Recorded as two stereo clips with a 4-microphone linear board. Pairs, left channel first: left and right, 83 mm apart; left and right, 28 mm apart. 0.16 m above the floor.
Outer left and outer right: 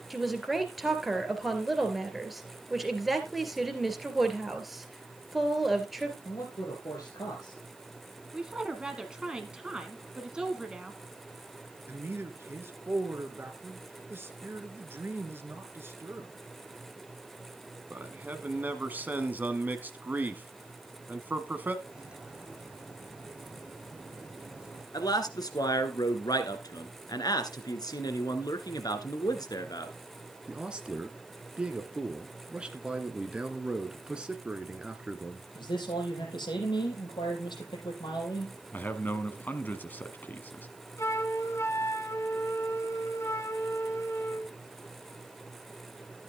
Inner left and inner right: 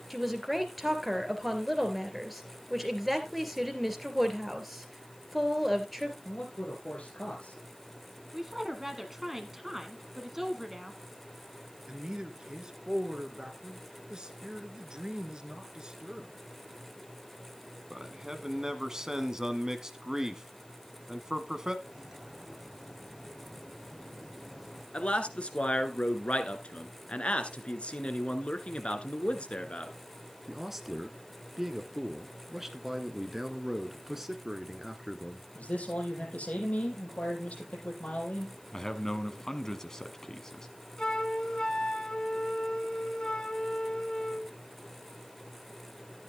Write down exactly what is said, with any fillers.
She was a great talker upon little matters, which exactly suited Mister Woodhouse, full of trip... And what would a horse cost? We've had a rather trying time, but it's over now. In either case, forward or backward, the spirit of the dream is not disturbed. But heaven never sends unmixed grief. And for perfect... At last the squire rode right up to him, and asked if he had seen anyone lurking about in the woods thereabout. The ostler, being a fool, rushed violently down the road, vociferating after them. Is this all you have to say to me? Inquired Mister Pickwick mildly. I have known of hundreds of such cases.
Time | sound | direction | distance
0.1 | a woman speaking | centre (ahead or behind) | 2.5 m
6.2 | a man speaking | 50° left (ahead or behind) | 3.5 m
8.3 | a woman speaking | 10° right (ahead or behind) | 1.4 m
11.9 | a man speaking | 30° right (ahead or behind) | 2.5 m
17.9 | a man speaking | 25° right (ahead or behind) | 1.4 m
21.9 | cutlery clinking | 15° right (ahead or behind) | 5 m
24.9 | a man speaking | 55° left (ahead or behind) | 1.8 m
30.5 | a man speaking | 15° right (ahead or behind) | 1.7 m
35.5 | a man speaking | 70° left (ahead or behind) | 6 m
38.7 | a man speaking | 20° left (ahead or behind) | 1.4 m
41.0 | a flute | 35° left (ahead or behind) | 0.8 m